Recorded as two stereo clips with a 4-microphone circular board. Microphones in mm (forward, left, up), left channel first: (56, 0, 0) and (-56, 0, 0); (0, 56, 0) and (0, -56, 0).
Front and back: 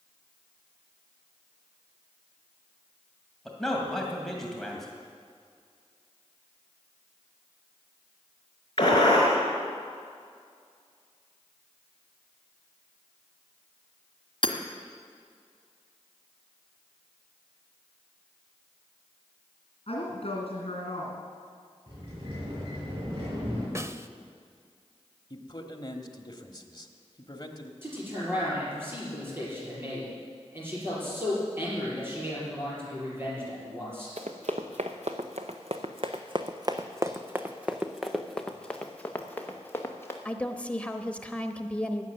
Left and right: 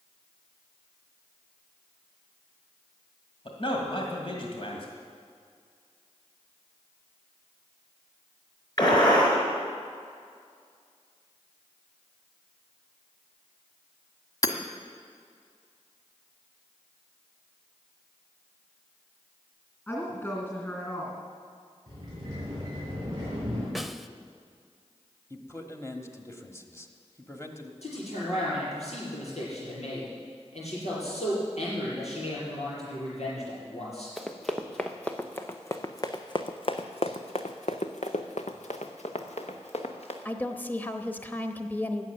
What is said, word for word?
No, I forbid you to answer. I don't go to her at all. He put an end to differences. He prevented... Tootsie turned around and perceived the mistake she had made, and she felt so angry that she made up her mind to be revenged at once. I don't see how his kind can be any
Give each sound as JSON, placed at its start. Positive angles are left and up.
{"t": 3.5, "sound": "a man speaking", "azimuth_deg": 85, "distance_m": 2.0}
{"t": 8.8, "sound": "a gunshot", "azimuth_deg": 40, "distance_m": 4.0}
{"t": 14.4, "sound": "hammering", "azimuth_deg": 35, "distance_m": 1.3}
{"t": 19.9, "sound": "a woman speaking", "azimuth_deg": 25, "distance_m": 2.5}
{"t": 21.9, "sound": "a sliding door", "azimuth_deg": -145, "distance_m": 7.0}
{"t": 23.8, "sound": "a snare drum", "azimuth_deg": 180, "distance_m": 0.5}
{"t": 25.3, "sound": "a man speaking", "azimuth_deg": 35, "distance_m": 1.3}
{"t": 27.8, "sound": "a man speaking", "azimuth_deg": 110, "distance_m": 6.0}
{"t": 34.2, "sound": "running footsteps", "azimuth_deg": 180, "distance_m": 1.7}
{"t": 40.2, "sound": "a woman speaking", "azimuth_deg": 55, "distance_m": 0.9}